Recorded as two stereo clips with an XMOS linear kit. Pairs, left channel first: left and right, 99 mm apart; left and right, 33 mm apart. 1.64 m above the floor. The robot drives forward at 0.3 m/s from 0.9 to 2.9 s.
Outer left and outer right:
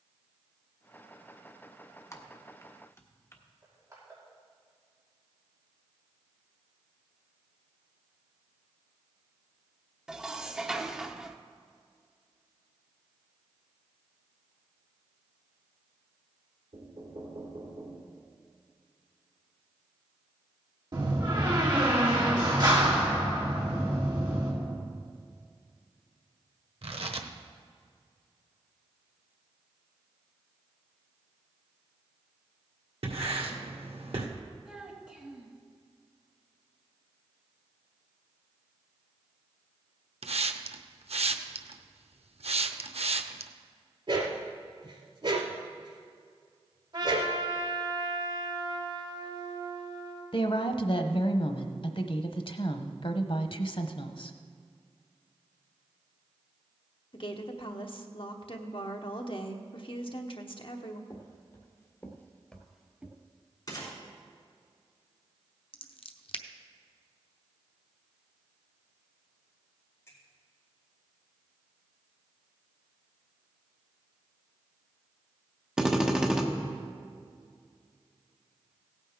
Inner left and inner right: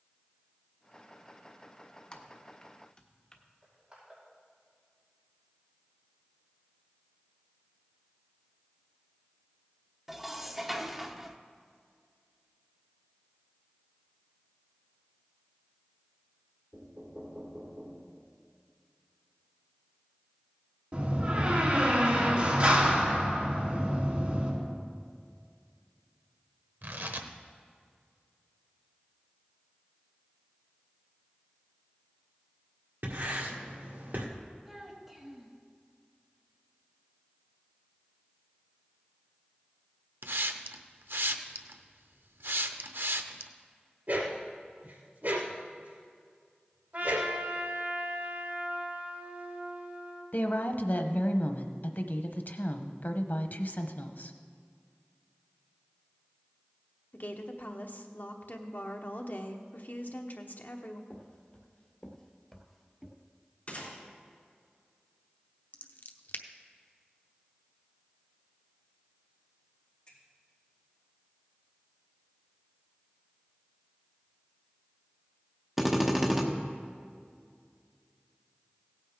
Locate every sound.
2.1 s typing on a keyboard: 30° left (ahead or behind), 1.1 m; by 3.4 s 25° left (ahead or behind), 1.2 m
3.6 s crushing: 35° right (ahead or behind), 4.5 m
10.1 s dishes clattering: 5° right (ahead or behind), 0.6 m
16.7 s knocking: 60° right (ahead or behind), 2.5 m
20.9 s a door slam: 45° right (ahead or behind), 2.5 m
26.8 s tearing paper: 65° right (ahead or behind), 0.9 m
33.0 s writing: 65° right (ahead or behind), 1.5 m
34.6 s a child speaking: 10° right (ahead or behind), 2 m
40.2 s a hiss: 80° right, 0.6 m
44.1 s a dog barking: 55° right (ahead or behind), 2 m
46.9 s a trumpet: 50° right (ahead or behind), 1.9 m
50.3 s a woman speaking: 60° left (ahead or behind), 0.9 m
57.1 s a woman speaking: 55° left (ahead or behind), 1.0 m
61.1 s footsteps: 35° left (ahead or behind), 2.5 m; by 63.1 s 15° right (ahead or behind), 1.6 m
63.7 s a gunshot: 40° left (ahead or behind), 3.5 m
65.7 s scissors: 60° left (ahead or behind), 0.7 m
70.1 s a finger snap: 25° left (ahead or behind), 4 m
75.8 s a drill: 5° right (ahead or behind), 1.1 m